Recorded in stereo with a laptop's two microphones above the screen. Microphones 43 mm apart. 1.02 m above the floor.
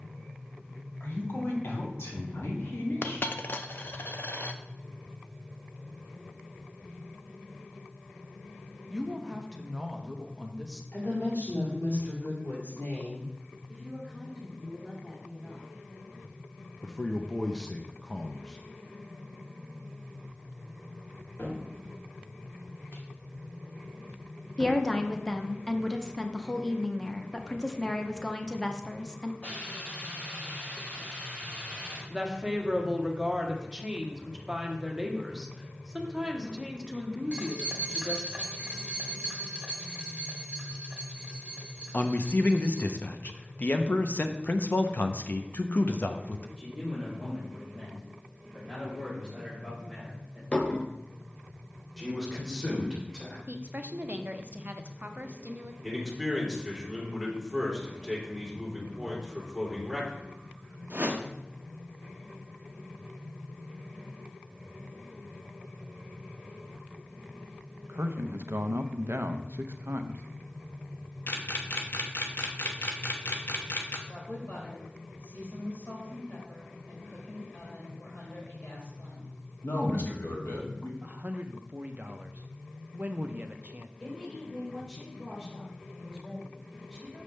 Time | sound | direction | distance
1.0 | a woman speaking | 60° left (ahead or behind) | 2 m
3.0 | a dropped coin | 50° left (ahead or behind) | 0.5 m
8.9 | a woman speaking | 10° right (ahead or behind) | 1.2 m
10.9 | a woman speaking | 65° left (ahead or behind) | 3.5 m
13.7 | a woman speaking | 10° right (ahead or behind) | 2 m
16.8 | a man speaking | 15° left (ahead or behind) | 0.6 m
21.4 | a cupboard door | 70° left (ahead or behind) | 2 m
24.6 | a woman speaking | 20° left (ahead or behind) | 0.6 m
29.4 | a hiss | 35° left (ahead or behind) | 3.5 m
32.1 | a woman speaking | 15° right (ahead or behind) | 1.6 m
37.3 | keys jangling | 30° right (ahead or behind) | 1.8 m
41.9 | a man speaking | 45° left (ahead or behind) | 0.6 m
46.6 | a man speaking | 20° left (ahead or behind) | 3 m
50.5 | dishes clattering | 25° left (ahead or behind) | 0.9 m
52.0 | a man speaking | 15° left (ahead or behind) | 3.5 m
53.5 | a woman speaking | 40° right (ahead or behind) | 0.6 m
55.8 | a man speaking | 5° left (ahead or behind) | 3.5 m
60.9 | a whoosh | 55° right (ahead or behind) | 1.0 m
67.9 | a man speaking | 75° right (ahead or behind) | 0.6 m
71.3 | a camera shutter | 55° left (ahead or behind) | 0.9 m
74.1 | a woman speaking | 60° left (ahead or behind) | 1.9 m
79.6 | a man speaking | 65° left (ahead or behind) | 2 m
81.0 | a man speaking | 40° right (ahead or behind) | 0.5 m
84.0 | a woman speaking | 15° left (ahead or behind) | 3.5 m